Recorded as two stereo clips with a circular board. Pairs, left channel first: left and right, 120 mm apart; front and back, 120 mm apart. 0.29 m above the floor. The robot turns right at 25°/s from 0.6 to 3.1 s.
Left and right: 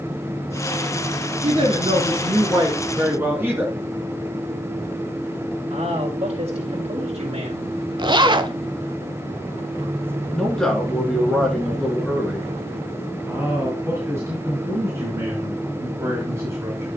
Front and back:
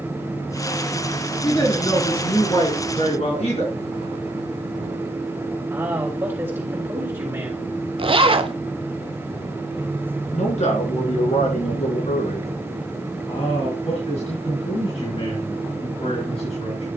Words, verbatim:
He didn't know his new wife very well either. Ah, what has he composed you, man? No doubt we'll be arriving a little early. Ah, what has he composed you, man? Inquired Missus Rush.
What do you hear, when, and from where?
1.4 s a woman speaking: 60° right, 3 m; by 3.8 s 20° right, 3 m
5.7 s a man speaking: 110° right, 3.5 m
8.0 s a zipper: 140° right, 0.6 m
10.3 s a man speaking: 5° left, 3 m
13.3 s a man speaking: 25° right, 5 m